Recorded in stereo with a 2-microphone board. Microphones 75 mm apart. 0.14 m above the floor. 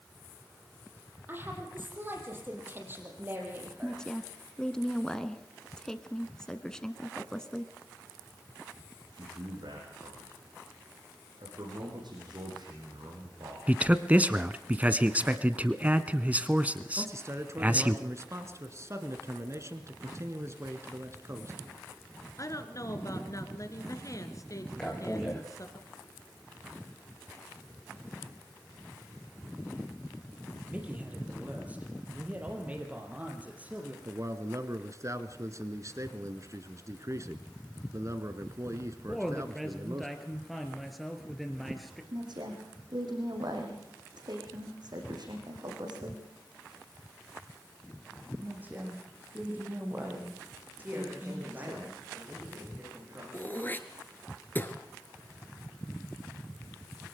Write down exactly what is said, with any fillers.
I haven't the slightest intention of marrying her. Not yet. Lead me away. Take me, said Grushenka hopelessly. He took this route because he expected to add to his forces. Once he started toward As he... in response to a sudden determination to continue his way to the west coast. I don't know about not letting the hands stay in the hands of supper. Mickey headed to the west. We had only made up our minds that Sylvia... While the number of establishments in these staple industries was decreasing, the number of employees per For establishment... For the present, most... I confine myself within my strict... Not yet. Lead me away. Take me, said Grushenka hopelessly. Not yet. Lead me away. Here, in the island.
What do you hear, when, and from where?
1.3 s a woman speaking: 30° right (ahead or behind), 5.5 m
3.8 s a woman speaking: 10° left (ahead or behind), 1.3 m
9.1 s a man speaking: 70° right (ahead or behind), 6 m
13.7 s a man speaking: 20° right (ahead or behind), 1.0 m
17.0 s a man speaking: 40° right (ahead or behind), 2 m
22.4 s a woman speaking: 45° left (ahead or behind), 2.5 m
24.8 s a man speaking: 5° left (ahead or behind), 8 m
30.7 s a man speaking: 20° right (ahead or behind), 4 m
34.0 s a man speaking: 45° right (ahead or behind), 1.7 m
39.1 s a woman speaking: centre (ahead or behind), 3 m
42.1 s a woman speaking: 70° right (ahead or behind), 7 m
48.4 s a woman speaking: 25° right (ahead or behind), 7 m
50.8 s a man speaking: 25° right (ahead or behind), 9.5 m
53.3 s throat clearing: 30° left (ahead or behind), 1.5 m